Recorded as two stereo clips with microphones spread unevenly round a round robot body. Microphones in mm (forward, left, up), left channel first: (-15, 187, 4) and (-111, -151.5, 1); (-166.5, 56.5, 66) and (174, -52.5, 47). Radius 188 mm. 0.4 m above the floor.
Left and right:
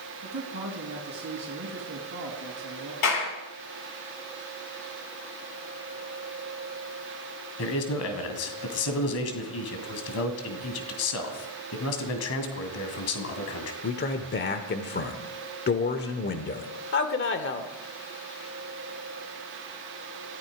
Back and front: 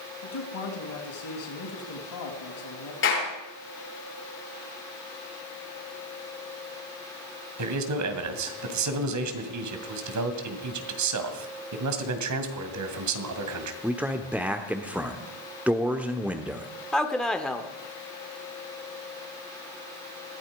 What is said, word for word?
I took Ponting out to see some interesting politics on that. There is no evidence that the civilization of Egypt was developed in Egypt itself. It must have been transported there from some other country. We tried back and front, doors and windows. How can I help?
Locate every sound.
0.2 s a man speaking: 165° right, 3.5 m
3.0 s a clap: 105° left, 9 m
7.6 s a man speaking: 20° left, 2.5 m
13.8 s a man speaking: 60° left, 1.2 m
16.9 s a man speaking: 70° left, 1.4 m